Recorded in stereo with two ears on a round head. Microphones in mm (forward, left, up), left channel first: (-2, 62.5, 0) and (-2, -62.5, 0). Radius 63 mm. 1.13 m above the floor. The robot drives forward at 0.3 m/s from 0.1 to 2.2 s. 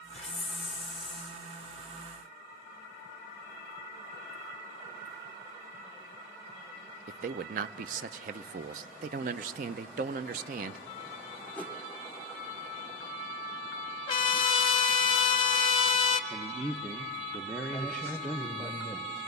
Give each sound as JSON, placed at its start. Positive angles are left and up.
{"t": 0.1, "sound": "a hiss", "side_deg": 5, "distance_m": 3.0}
{"t": 7.1, "sound": "a man speaking", "side_deg": -60, "distance_m": 0.5}
{"t": 11.6, "sound": "a whoosh", "side_deg": 10, "distance_m": 1.2}
{"t": 14.1, "sound": "a trumpet", "side_deg": 35, "distance_m": 0.7}
{"t": 16.3, "sound": "a man speaking", "side_deg": -15, "distance_m": 0.7}
{"t": 17.7, "sound": "a man speaking", "side_deg": 5, "distance_m": 1.0}